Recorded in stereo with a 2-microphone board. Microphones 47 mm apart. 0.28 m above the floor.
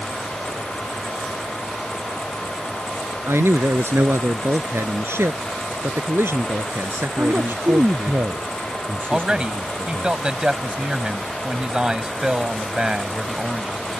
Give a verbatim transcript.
I knew there was no other bulkhead in the ship, but the collision bulkhead separating the fourth. Already, he felt that death was near him when his eyes fell on the bag where the oranges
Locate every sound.
3.3 s a man speaking: 70° right (ahead or behind)
7.2 s a man speaking: 55° right (ahead or behind)
9.1 s a man speaking: 20° right (ahead or behind)